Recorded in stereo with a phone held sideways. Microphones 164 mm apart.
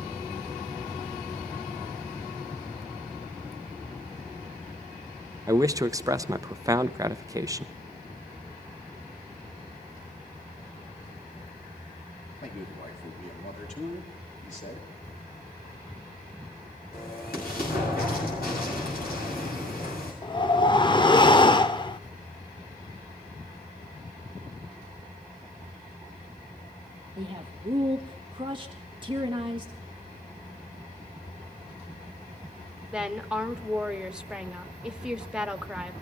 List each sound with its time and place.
5.5 s a man speaking: 20° right (ahead or behind), 0.6 m
12.4 s a man speaking: 50° left (ahead or behind), 5.5 m
16.9 s an explosion: 70° left (ahead or behind), 7 m
20.2 s a whoosh: 30° left (ahead or behind), 0.7 m
27.2 s a man speaking: 30° right (ahead or behind), 1.5 m
32.9 s a woman speaking: 5° right (ahead or behind), 1.2 m